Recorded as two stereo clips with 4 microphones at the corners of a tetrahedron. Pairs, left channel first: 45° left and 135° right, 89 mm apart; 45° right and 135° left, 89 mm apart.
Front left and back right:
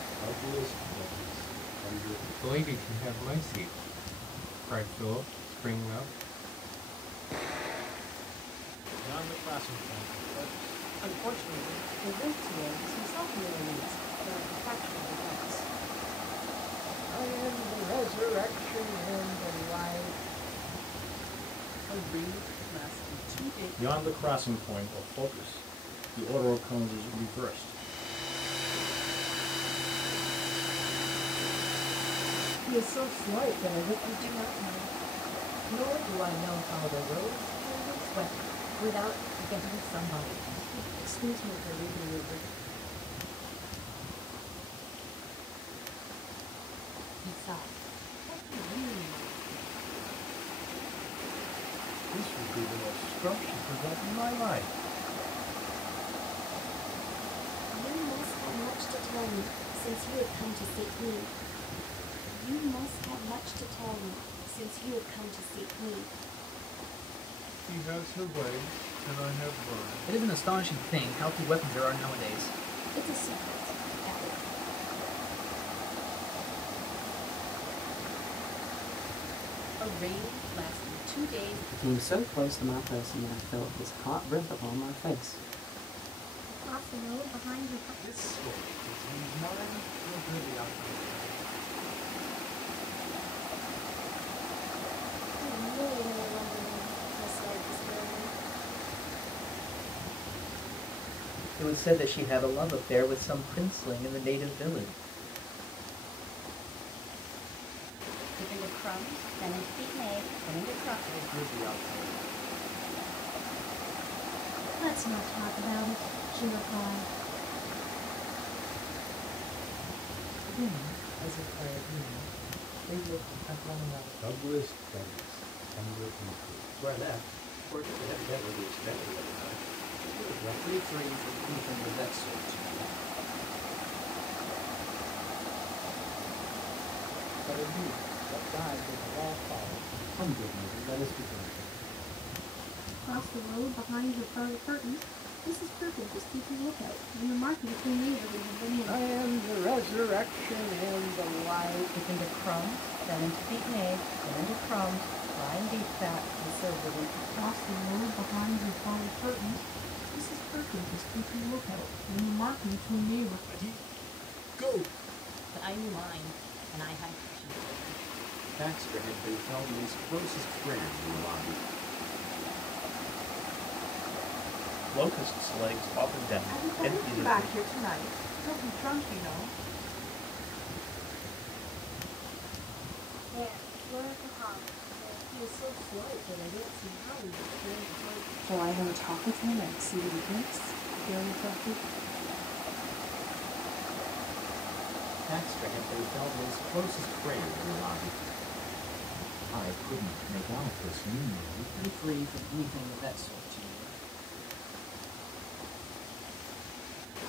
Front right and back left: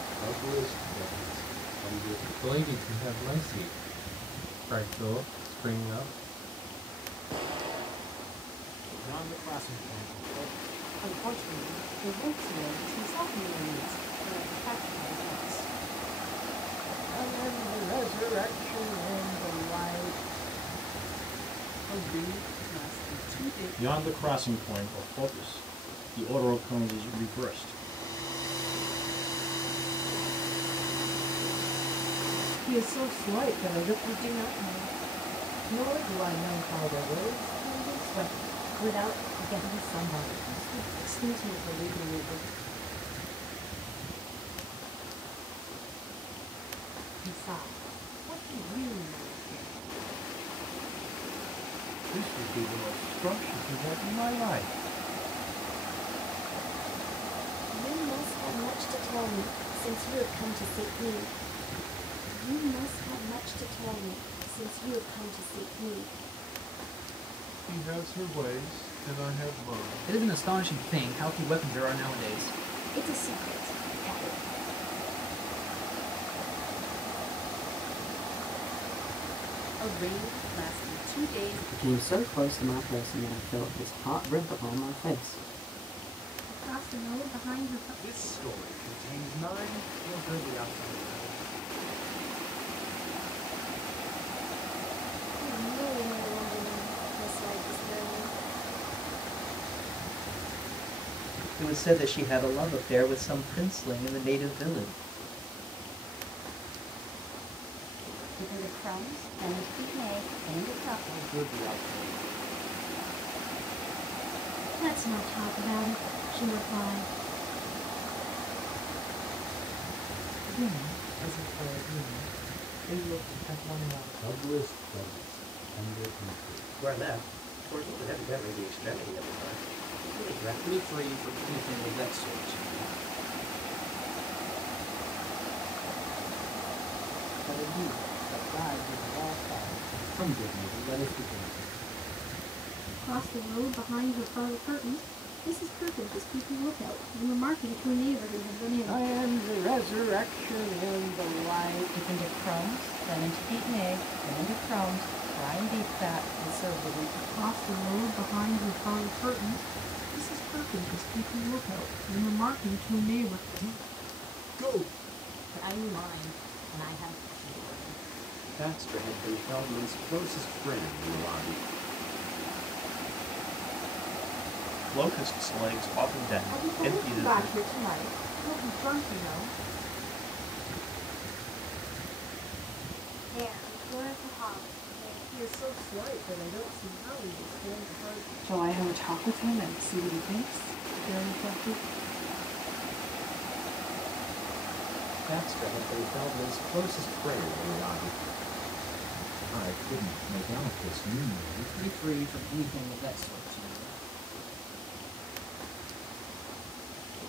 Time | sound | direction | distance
0.2 | a man speaking | 130° left | 2 m
2.4 | a man speaking | 130° left | 2 m
7.3 | an explosion | 140° left | 0.9 m
9.0 | a man speaking | 25° right | 1.2 m
11.0 | a woman speaking | 35° right | 1.5 m
17.1 | a man speaking | 45° right | 0.9 m
21.9 | a woman speaking | 95° right | 1.3 m
23.8 | a man speaking | 160° right | 1.0 m
27.8 | a hair dryer | 50° right | 1.4 m
32.7 | a woman speaking | 60° left | 1.0 m
34.0 | a woman speaking | 160° left | 1.6 m
41.0 | a woman speaking | 145° right | 2.0 m
47.2 | a woman speaking | 60° left | 2.5 m
52.1 | a man speaking | 130° left | 1.0 m
57.7 | a woman speaking | 55° left | 2.5 m
62.3 | a woman speaking | 140° left | 2.5 m
67.7 | a man speaking | 75° left | 1.0 m
70.1 | a man speaking | 95° left | 1.1 m
73.0 | a woman speaking | 50° left | 2.5 m
79.8 | a woman speaking | 75° right | 1.0 m
81.7 | a man speaking | 15° left | 1.5 m
86.5 | a woman speaking | 155° right | 0.9 m
88.0 | a man speaking | 30° left | 2.5 m
90.0 | a man speaking | 25° left | 2 m
95.4 | a woman speaking | 85° left | 1.2 m
101.6 | a man speaking | 20° left | 0.9 m
108.4 | a woman speaking | 115° left | 1.1 m
111.1 | a man speaking | 160° left | 1.2 m
114.8 | a woman speaking | 65° left | 1.9 m
120.5 | a woman speaking | 175° right | 1.2 m
124.2 | a man speaking | 65° right | 1.1 m
126.8 | a man speaking | 60° left | 2.5 m
130.6 | a man speaking | 145° right | 1.8 m
137.5 | a man speaking | 55° right | 0.9 m
140.1 | a man speaking | 165° right | 1.8 m
142.9 | a woman speaking | 50° left | 2 m
148.9 | a man speaking | 175° left | 1.0 m
151.9 | a woman speaking | 60° left | 0.9 m
157.2 | a woman speaking | 55° left | 1.7 m
163.5 | a man speaking | 125° left | 1.6 m
165.5 | a woman speaking | 150° left | 1.4 m
168.6 | a man speaking | straight behind | 1.9 m
174.9 | a man speaking | 30° left | 0.9 m
176.5 | a woman speaking | 125° left | 2 m
183.3 | a woman speaking | 145° right | 1.7 m
185.3 | a woman speaking | 55° left | 3 m
188.4 | a woman speaking | 160° right | 1.1 m
195.3 | a man speaking | 165° left | 2 m
199.5 | a man speaking | 165° left | 2.5 m
201.8 | a man speaking | straight behind | 2.5 m